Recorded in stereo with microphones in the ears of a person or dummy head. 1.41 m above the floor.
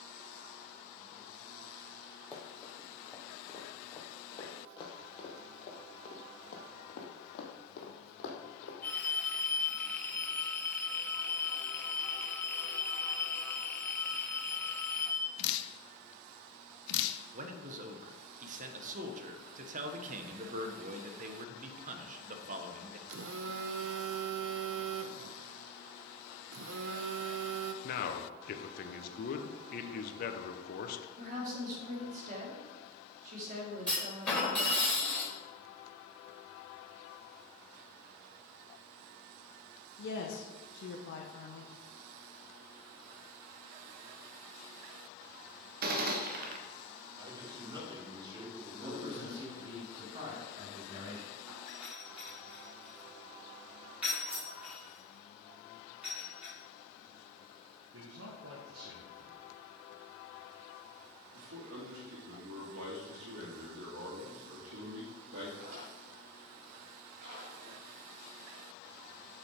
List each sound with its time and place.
2.3 s running footsteps: 5° left (ahead or behind), 2.5 m; by 8.7 s 60° left (ahead or behind), 3 m
8.8 s a phone ringing: 10° left (ahead or behind), 0.7 m
15.4 s dripping: 70° left (ahead or behind), 0.9 m
17.3 s a man speaking: 45° right (ahead or behind), 1.0 m
23.1 s a phone buzzing: 70° right (ahead or behind), 0.5 m
27.8 s a man speaking: 55° left (ahead or behind), 1.1 m
31.2 s a woman speaking: 45° right (ahead or behind), 2.5 m
33.9 s a clunk: 10° left (ahead or behind), 3.5 m
40.0 s a woman speaking: 55° left (ahead or behind), 1.0 m
45.8 s a gunshot: 50° right (ahead or behind), 0.9 m
47.2 s a man speaking: 25° right (ahead or behind), 3 m
48.8 s a man speaking: 30° right (ahead or behind), 3.5 m
51.5 s a doorbell: 5° right (ahead or behind), 4 m
57.9 s a man speaking: 75° right (ahead or behind), 1.3 m
61.3 s a man speaking: 85° right, 2.5 m
65.6 s a drawer: 55° right (ahead or behind), 2.0 m